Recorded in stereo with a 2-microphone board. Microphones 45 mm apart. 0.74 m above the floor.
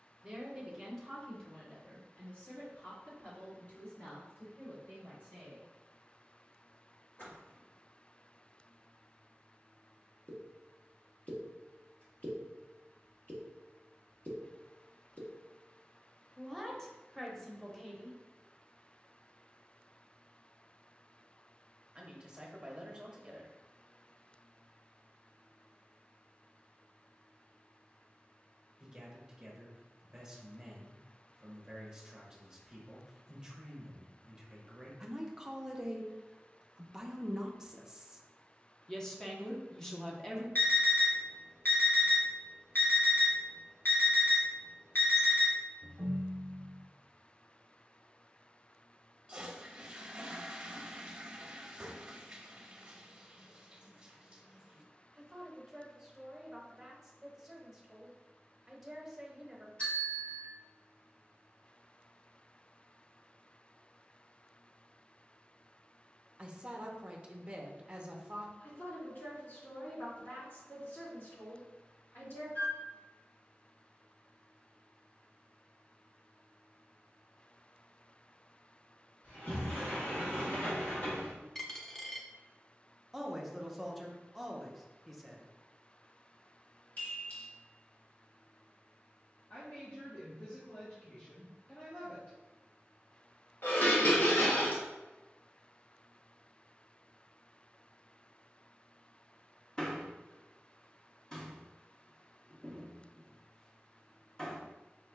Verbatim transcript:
There they began talking to one another, and the servant popped the pebble into his mouth to hear what they might say. "What?" cried Simple Katy. "I mean decipher by letters altogether." He gathered together the best men from the various tribes of his people and trained them into a great... I might call it a, a bionopsis. "Yes, Spangler, you shall have every..." I thought of a dreadful story about the bats that the servants told. I dare say you never... I sat upright in bed as a thought... I thought of a dreadful story about the bats that the servants told. I dare... "Always, little soldier, always," he said. I majored in physical education, and I love it.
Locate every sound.
0.2 s a woman speaking: 10° right (ahead or behind), 1.1 m; by 5.7 s 45° left (ahead or behind), 3 m
7.2 s a splash: 50° left (ahead or behind), 1.4 m
10.3 s a pop: 35° left (ahead or behind), 0.8 m
16.4 s a woman speaking: 10° left (ahead or behind), 0.8 m
21.9 s a man speaking: 15° right (ahead or behind), 0.9 m
28.8 s a man speaking: 15° right (ahead or behind), 1.0 m
35.0 s a woman speaking: 10° right (ahead or behind), 0.5 m
38.9 s a woman speaking: 15° left (ahead or behind), 0.6 m
40.5 s an alarm: 55° left (ahead or behind), 1.1 m
45.8 s a ringtone: 45° right (ahead or behind), 0.7 m
49.3 s a toilet flushing: 20° right (ahead or behind), 0.5 m
55.1 s a woman speaking: 5° right (ahead or behind), 0.9 m
59.8 s a bell: 30° left (ahead or behind), 1.4 m
66.4 s a woman speaking: 25° right (ahead or behind), 0.6 m
68.6 s a woman speaking: 55° left (ahead or behind), 1.9 m
72.5 s a flute: 45° left (ahead or behind), 1.6 m
79.2 s a sliding door: 45° left (ahead or behind), 1.5 m
81.5 s a dropped coin: 5° left (ahead or behind), 0.5 m
83.1 s a man speaking: 5° right (ahead or behind), 0.7 m
87.0 s a chime: 35° left (ahead or behind), 1.6 m
89.5 s a woman speaking: 45° left (ahead or behind), 0.9 m
93.6 s dishes clattering: 55° left (ahead or behind), 0.5 m
99.8 s a man speaking: 15° left (ahead or behind), 0.6 m